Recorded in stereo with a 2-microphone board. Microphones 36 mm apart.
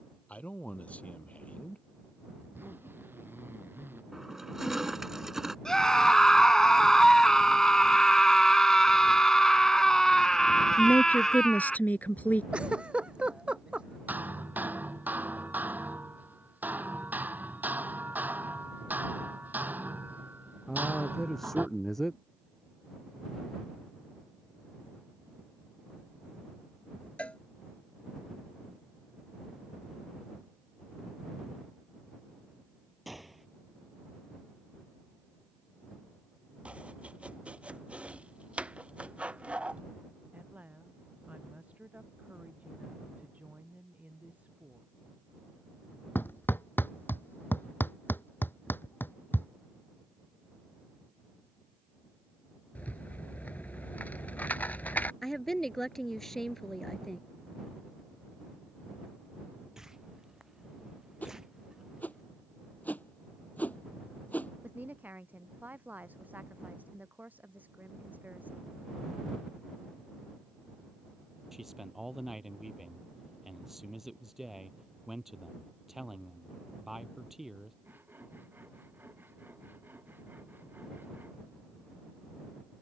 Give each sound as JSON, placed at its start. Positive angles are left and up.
{"t": 0.3, "sound": "a man speaking", "side_deg": 40}
{"t": 2.4, "sound": "a zipper", "side_deg": -85}
{"t": 4.1, "sound": "crushing", "side_deg": -10}
{"t": 5.7, "sound": "a scream", "side_deg": 15}
{"t": 10.8, "sound": "a woman speaking", "side_deg": 50}
{"t": 12.5, "sound": "a giggle", "side_deg": -30}
{"t": 14.1, "sound": "hammering", "side_deg": -60}
{"t": 20.7, "sound": "a man speaking", "side_deg": 10}
{"t": 27.2, "sound": "a cowbell", "side_deg": 40}
{"t": 33.1, "sound": "a gunshot", "side_deg": 0}
{"t": 36.6, "sound": "chopping", "side_deg": -35}
{"t": 40.3, "sound": "a woman speaking", "side_deg": -45}
{"t": 46.1, "sound": "hammering", "side_deg": 80}
{"t": 52.8, "sound": "a rattle", "side_deg": 55}
{"t": 55.2, "sound": "a woman speaking", "side_deg": 10}
{"t": 59.8, "sound": "a whoosh", "side_deg": -15}
{"t": 61.2, "sound": "a whoosh", "side_deg": 50}
{"t": 64.6, "sound": "a woman speaking", "side_deg": -55}
{"t": 71.5, "sound": "a man speaking", "side_deg": -10}
{"t": 77.8, "sound": "sawing", "side_deg": -80}